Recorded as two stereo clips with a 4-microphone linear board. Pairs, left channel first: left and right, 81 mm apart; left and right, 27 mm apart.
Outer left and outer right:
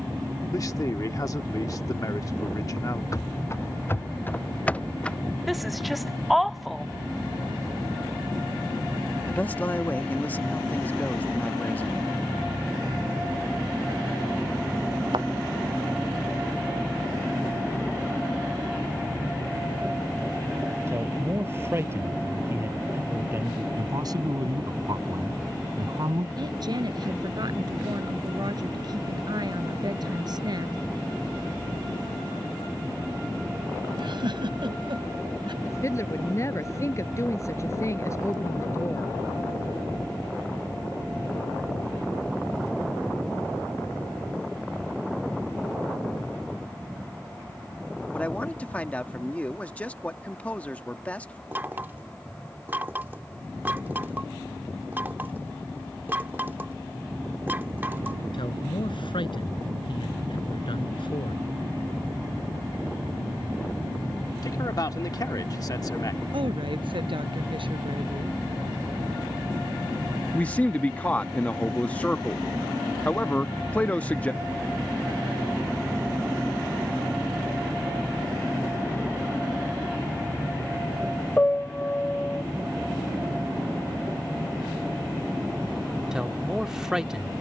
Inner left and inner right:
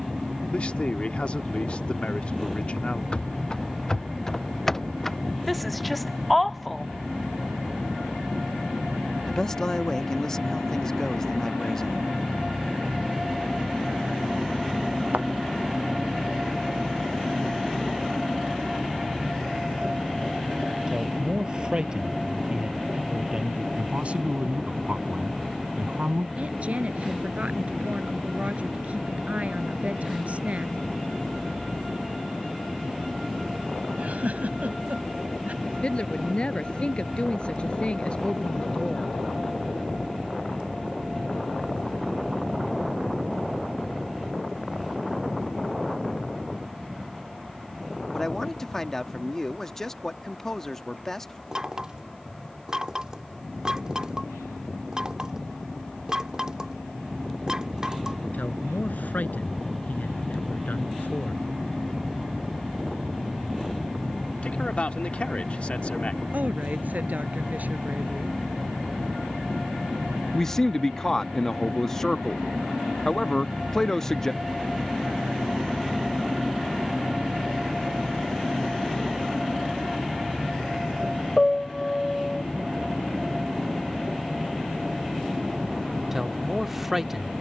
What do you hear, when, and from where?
0.5 s a man speaking: 45° left (ahead or behind)
3.1 s running footsteps: 40° left (ahead or behind); by 5.2 s 10° left (ahead or behind)
5.5 s a woman speaking: centre (ahead or behind)
9.3 s a man speaking: 20° left (ahead or behind)
15.1 s a thud: 70° right (ahead or behind)
20.9 s a man speaking: 30° right (ahead or behind)
23.8 s a man speaking: 55° right (ahead or behind)
26.4 s a woman speaking: 55° right (ahead or behind)
34.0 s a giggle: 70° right (ahead or behind)
35.6 s a woman speaking: 35° left (ahead or behind)
48.1 s a man speaking: 15° left (ahead or behind)
51.5 s knocking: 25° right (ahead or behind)
58.3 s a man speaking: 80° left
64.4 s a man speaking: 50° left (ahead or behind)
66.3 s a woman speaking: 85° right
70.3 s a man speaking: 15° left (ahead or behind)
81.4 s a piano: 25° left (ahead or behind)
86.1 s a man speaking: 10° right (ahead or behind)